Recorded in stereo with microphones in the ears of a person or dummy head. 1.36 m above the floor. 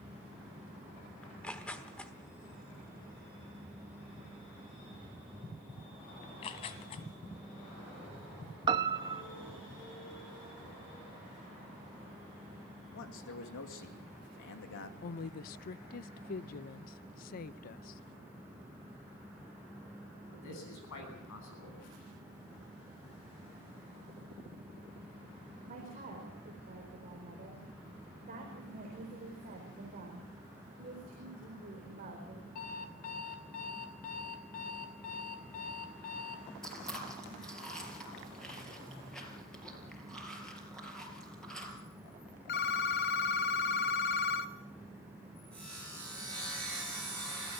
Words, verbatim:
Once there was no sea, and the God. Only the strictest vigilance saved us. This is quite impossible. My child, declared the grandmother, that is more easily said than done. He is too deeply in love with me.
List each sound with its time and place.
1.2 s tearing paper: 5° left (ahead or behind), 1.3 m
6.2 s tearing paper: 30° left (ahead or behind), 1.5 m
8.7 s a piano: 20° right (ahead or behind), 1.1 m
12.9 s a man speaking: 65° left (ahead or behind), 2.5 m
15.0 s a woman speaking: 50° left (ahead or behind), 0.8 m
20.3 s a man speaking: 75° left (ahead or behind), 10 m
25.6 s a woman speaking: 40° right (ahead or behind), 4.5 m
32.5 s an alarm clock: 45° left (ahead or behind), 3 m
36.6 s chewing: centre (ahead or behind), 4 m
42.5 s a phone ringing: 50° left (ahead or behind), 0.9 m
45.5 s sawing: 5° left (ahead or behind), 9.5 m